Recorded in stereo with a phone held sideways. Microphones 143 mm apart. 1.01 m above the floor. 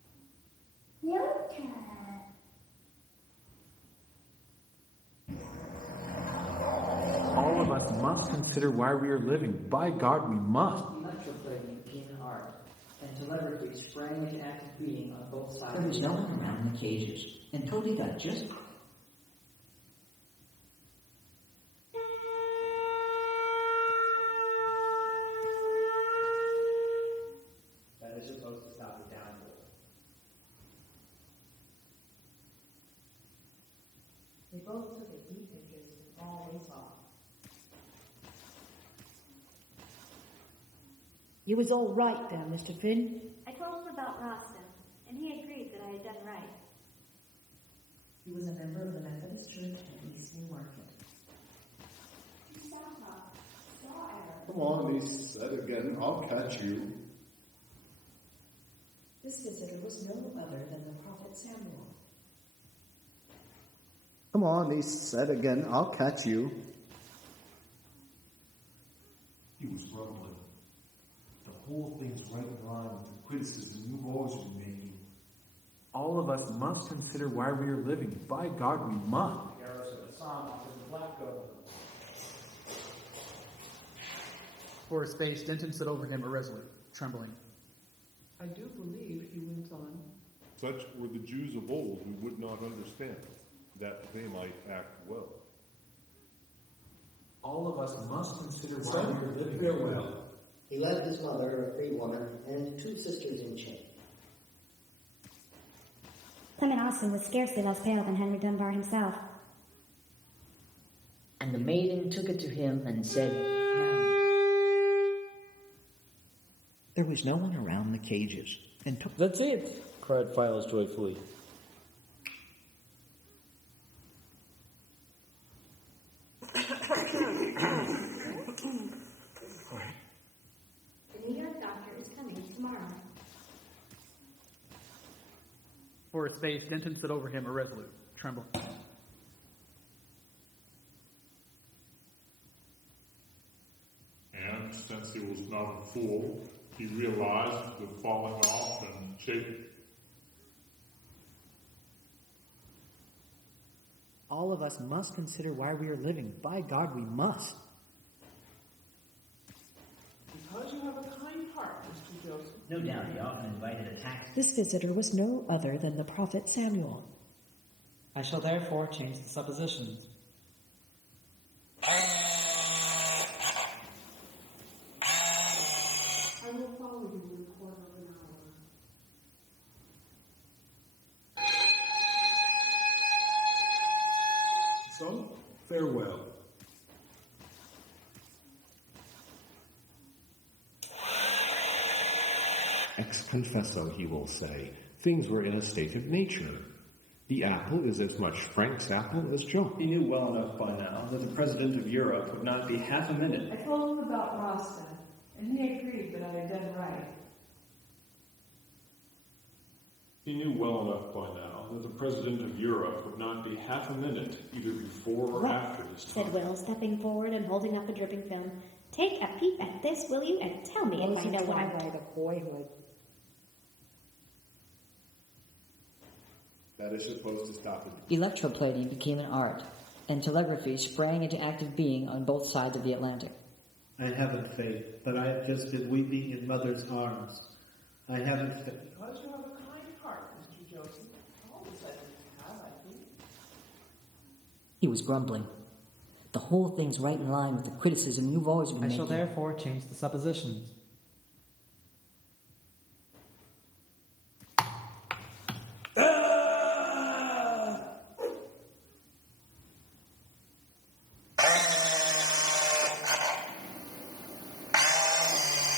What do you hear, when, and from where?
1.0 s a child speaking: 25° left (ahead or behind), 7.5 m
5.3 s a whoosh: 70° left (ahead or behind), 1.2 m
7.4 s a man speaking: 10° right (ahead or behind), 1.2 m
10.9 s a man speaking: 35° left (ahead or behind), 3 m
15.7 s a man speaking: 40° left (ahead or behind), 2 m
18.5 s a splash: 55° left (ahead or behind), 4.5 m
21.9 s a flute: 50° left (ahead or behind), 1.3 m
28.0 s a man speaking: 30° left (ahead or behind), 6 m
34.5 s a woman speaking: 25° left (ahead or behind), 4 m
41.5 s a woman speaking: 65° right (ahead or behind), 1.0 m
43.5 s a woman speaking: 15° right (ahead or behind), 2.5 m
48.2 s a woman speaking: 20° left (ahead or behind), 6.5 m
52.5 s a woman speaking: 65° right (ahead or behind), 5.5 m
54.5 s a man speaking: 65° right (ahead or behind), 2.5 m
59.2 s a woman speaking: 85° left, 4.5 m
64.3 s a man speaking: 25° right (ahead or behind), 0.6 m
69.6 s a man speaking: 60° left (ahead or behind), 7.5 m
75.9 s a man speaking: 15° left (ahead or behind), 1.4 m
79.5 s a man speaking: 15° right (ahead or behind), 8 m
81.7 s footsteps: 40° left (ahead or behind), 2 m; by 84.8 s 80° left, 5.5 m
84.9 s a man speaking: 25° right (ahead or behind), 0.9 m
88.4 s a woman speaking: 10° left (ahead or behind), 3 m
90.6 s a man speaking: 60° right (ahead or behind), 1.1 m
97.4 s a man speaking: 50° left (ahead or behind), 3.5 m
98.8 s a man speaking: 20° left (ahead or behind), 4.5 m
100.7 s a man speaking: 70° left (ahead or behind), 4 m
106.6 s a woman speaking: 50° right (ahead or behind), 0.7 m
111.4 s a man speaking: 10° left (ahead or behind), 1.3 m
113.1 s a violin: 45° right (ahead or behind), 7.5 m
117.0 s a man speaking: 60° left (ahead or behind), 0.6 m
119.2 s a man speaking: 40° right (ahead or behind), 0.6 m
122.2 s a finger snap: 70° left (ahead or behind), 1.3 m
126.4 s throat clearing: 20° right (ahead or behind), 0.9 m
131.1 s a woman speaking: 80° right, 3 m
136.1 s a man speaking: 10° left (ahead or behind), 0.7 m
138.5 s a thud: 55° left (ahead or behind), 2 m
144.3 s a man speaking: 75° right (ahead or behind), 2 m
148.4 s cutlery clinking: 30° left (ahead or behind), 0.8 m
154.3 s a man speaking: 60° right (ahead or behind), 0.6 m
160.3 s a woman speaking: 40° left (ahead or behind), 3 m
162.7 s a man speaking: 10° left (ahead or behind), 5.5 m
164.4 s a woman speaking: 60° left (ahead or behind), 0.7 m
168.2 s a man speaking: 50° right (ahead or behind), 1.3 m
171.8 s a camera shutter: 40° left (ahead or behind), 0.9 m
176.4 s a woman speaking: 35° right (ahead or behind), 8 m
181.4 s a violin: 30° right (ahead or behind), 1.8 m
184.9 s a man speaking: 25° left (ahead or behind), 1.7 m
190.8 s a hair dryer: 50° left (ahead or behind), 0.8 m
193.0 s a man speaking: 60° left (ahead or behind), 0.9 m
199.8 s a man speaking: 80° left, 1.5 m
203.5 s a woman speaking: 25° left (ahead or behind), 5 m
210.3 s a man speaking: 40° left (ahead or behind), 2 m
215.3 s a woman speaking: 45° left (ahead or behind), 1.1 m
220.8 s a woman speaking: 70° right (ahead or behind), 1.1 m
226.8 s a man speaking: 70° right (ahead or behind), 1.7 m
228.1 s a man speaking: 40° left (ahead or behind), 0.6 m
234.0 s a man speaking: 65° left (ahead or behind), 1.6 m
238.8 s a woman speaking: 35° left (ahead or behind), 4.5 m
244.8 s a man speaking: 40° right (ahead or behind), 0.7 m
248.8 s a man speaking: centre (ahead or behind), 0.7 m
254.6 s typing on a keyboard: 10° left (ahead or behind), 0.6 m
256.0 s a shout: 40° left (ahead or behind), 1.1 m
258.2 s a whoosh: 20° left (ahead or behind), 1.5 m
261.4 s a camera shutter: 25° right (ahead or behind), 1.2 m